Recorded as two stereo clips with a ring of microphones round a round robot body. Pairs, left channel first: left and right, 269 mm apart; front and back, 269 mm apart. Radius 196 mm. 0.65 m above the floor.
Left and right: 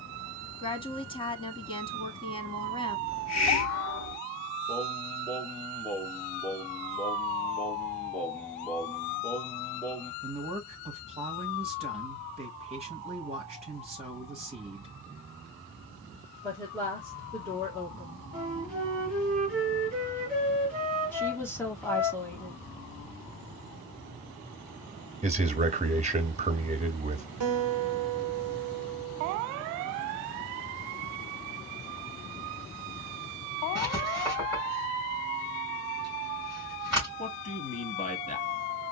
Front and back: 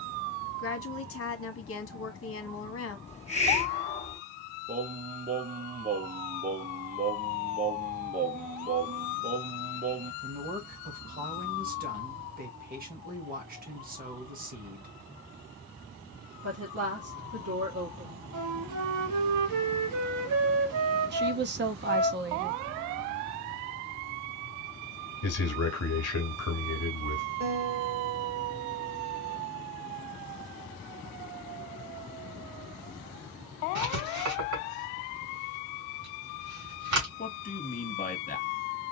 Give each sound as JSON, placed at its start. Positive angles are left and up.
{"t": 0.6, "sound": "a woman speaking", "azimuth_deg": 20, "distance_m": 1.1}
{"t": 3.1, "sound": "a hiss", "azimuth_deg": 70, "distance_m": 1.4}
{"t": 4.7, "sound": "singing", "azimuth_deg": 170, "distance_m": 0.8}
{"t": 10.2, "sound": "a woman speaking", "azimuth_deg": -145, "distance_m": 1.3}
{"t": 16.4, "sound": "a woman speaking", "azimuth_deg": 170, "distance_m": 1.6}
{"t": 18.3, "sound": "a flute", "azimuth_deg": -160, "distance_m": 0.7}
{"t": 21.1, "sound": "a woman speaking", "azimuth_deg": 170, "distance_m": 0.8}
{"t": 25.2, "sound": "a man speaking", "azimuth_deg": -25, "distance_m": 1.0}
{"t": 27.4, "sound": "a guitar", "azimuth_deg": -115, "distance_m": 0.5}
{"t": 33.8, "sound": "writing", "azimuth_deg": 180, "distance_m": 2.5}
{"t": 37.2, "sound": "a man speaking", "azimuth_deg": 40, "distance_m": 1.5}